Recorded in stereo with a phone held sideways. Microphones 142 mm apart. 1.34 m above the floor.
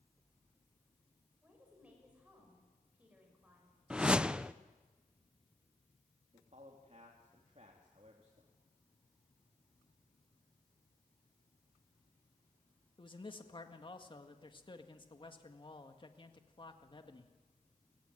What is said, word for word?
Where does he make his home? Peter inquired. They follow paths and tracks, however slow. It was in this apartment also that there stood against the western wall a gigantic clock of ebony.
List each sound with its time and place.
1.4 s a woman speaking: 10° right (ahead or behind), 6.5 m
3.9 s a whoosh: 5° right (ahead or behind), 0.5 m
6.3 s a man speaking: 55° right (ahead or behind), 2.5 m
13.0 s a man speaking: 35° left (ahead or behind), 1.9 m